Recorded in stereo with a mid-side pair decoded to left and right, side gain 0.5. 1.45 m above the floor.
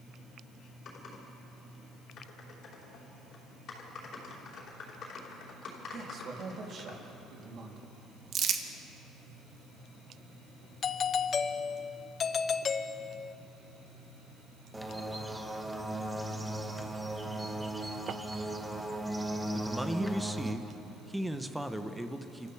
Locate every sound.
0.8 s typing on a keyboard: 60° left, 4.5 m
5.9 s a man speaking: 55° right, 3.5 m
8.3 s crumpling: 55° right, 1.4 m
10.8 s a doorbell: 45° left, 0.6 m
14.7 s a bird: 10° right, 1.5 m
19.5 s a man speaking: 5° right, 1.0 m